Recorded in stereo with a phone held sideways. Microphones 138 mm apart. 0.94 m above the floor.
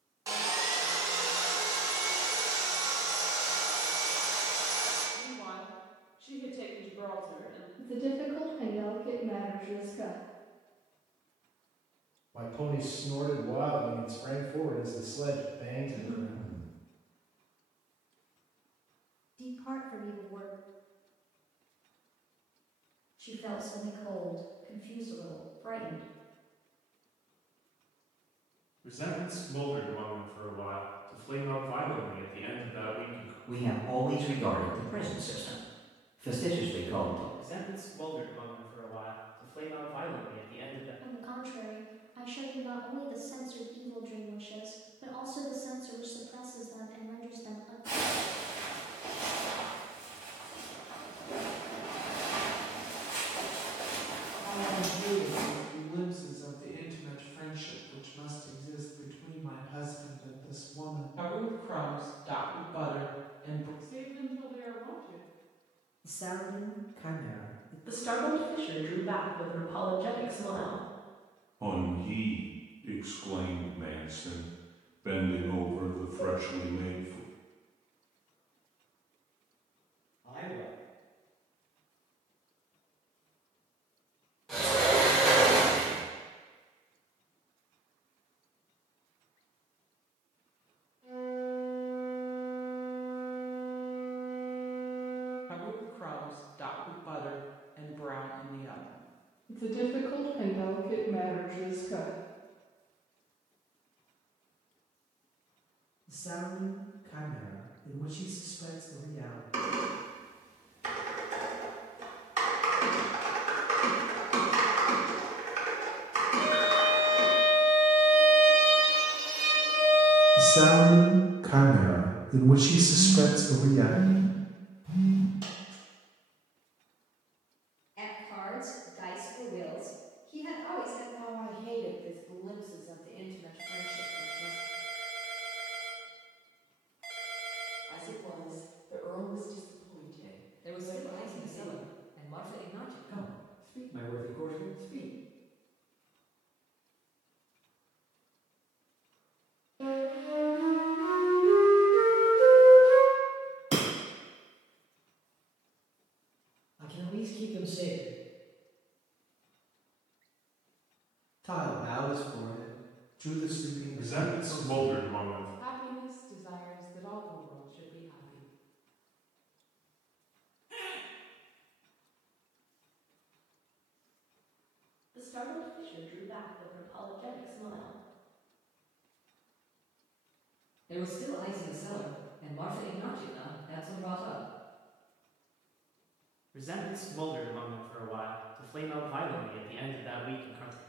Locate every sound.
0.3 s sawing: 25° right (ahead or behind), 0.6 m
5.2 s a woman speaking: 45° left (ahead or behind), 1.0 m
7.8 s a woman speaking: centre (ahead or behind), 0.7 m
12.3 s a man speaking: 55° right (ahead or behind), 1.4 m
15.9 s breathing: 40° left (ahead or behind), 1.5 m
19.4 s a woman speaking: 10° left (ahead or behind), 0.6 m
23.2 s a woman speaking: 25° left (ahead or behind), 1.1 m
28.8 s a man speaking: 55° left (ahead or behind), 0.9 m
33.5 s a man speaking: centre (ahead or behind), 0.9 m
37.4 s a man speaking: 65° left (ahead or behind), 1.1 m
41.0 s a woman speaking: 45° right (ahead or behind), 0.5 m
47.9 s a zipper: 20° left (ahead or behind), 1.1 m
54.4 s a woman speaking: 25° left (ahead or behind), 1.2 m
61.2 s a woman speaking: 35° left (ahead or behind), 1.9 m
63.8 s a woman speaking: 55° right (ahead or behind), 1.1 m
66.0 s a man speaking: 45° left (ahead or behind), 0.6 m
67.9 s a woman speaking: 10° left (ahead or behind), 0.8 m
71.6 s a man speaking: 25° right (ahead or behind), 0.8 m
76.2 s a cowbell: 55° left (ahead or behind), 1.7 m
80.2 s a man speaking: 80° left, 1.8 m
84.5 s a sliding door: centre (ahead or behind), 1.1 m
91.0 s a flute: 50° right (ahead or behind), 1.1 m
95.5 s a woman speaking: 15° left (ahead or behind), 0.5 m
99.5 s a woman speaking: 30° left (ahead or behind), 0.6 m
106.1 s a man speaking: 50° left (ahead or behind), 1.0 m
109.5 s typing on a keyboard: 60° right (ahead or behind), 0.9 m
116.3 s a violin: 5° left (ahead or behind), 0.8 m
120.4 s a man speaking: 30° right (ahead or behind), 0.6 m
122.9 s a phone buzzing: 40° right (ahead or behind), 1.3 m
125.4 s a dropped coin: 35° right (ahead or behind), 1.0 m
128.0 s a woman speaking: 80° left, 0.9 m
131.2 s a woman speaking: 70° left (ahead or behind), 1.3 m
133.6 s a ringtone: 5° left (ahead or behind), 0.5 m
137.9 s a woman speaking: 40° left (ahead or behind), 2.0 m
140.6 s a man speaking: 25° left (ahead or behind), 0.7 m
143.1 s a man speaking: 60° left (ahead or behind), 0.9 m
149.8 s a flute: 35° right (ahead or behind), 0.6 m
153.7 s breaking glass: 55° right (ahead or behind), 1.6 m
156.8 s a man speaking: 30° right (ahead or behind), 0.9 m
161.4 s a man speaking: 35° left (ahead or behind), 0.6 m
163.9 s a man speaking: 65° left (ahead or behind), 1.6 m
165.6 s a woman speaking: 25° left (ahead or behind), 0.7 m
170.7 s laughter: 65° left (ahead or behind), 0.9 m
175.1 s a woman speaking: 60° right (ahead or behind), 1.5 m
180.9 s a man speaking: 65° left (ahead or behind), 0.8 m
186.5 s a man speaking: 5° right (ahead or behind), 0.6 m